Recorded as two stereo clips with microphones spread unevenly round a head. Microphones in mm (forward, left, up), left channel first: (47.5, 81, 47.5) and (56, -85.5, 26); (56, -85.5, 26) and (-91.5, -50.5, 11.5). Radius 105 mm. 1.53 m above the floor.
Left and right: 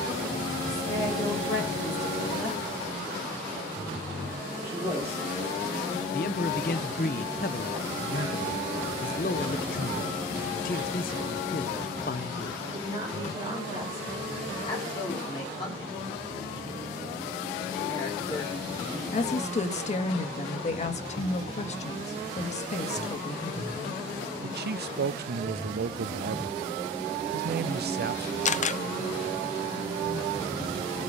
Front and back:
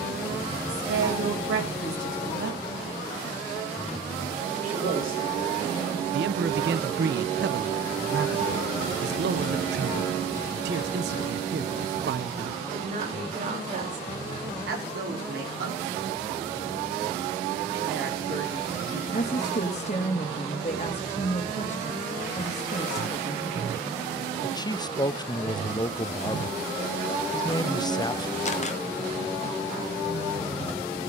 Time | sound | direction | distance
0.7 | a woman speaking | 160° left | 6.5 m
4.6 | a man speaking | 165° right | 7 m
6.1 | a man speaking | 135° left | 0.6 m
12.7 | a woman speaking | 160° right | 6.5 m
14.7 | a man speaking | 160° left | 5 m
19.1 | a woman speaking | 45° left | 2.0 m
24.4 | a man speaking | 80° right | 0.6 m
28.4 | a camera shutter | 45° left | 0.7 m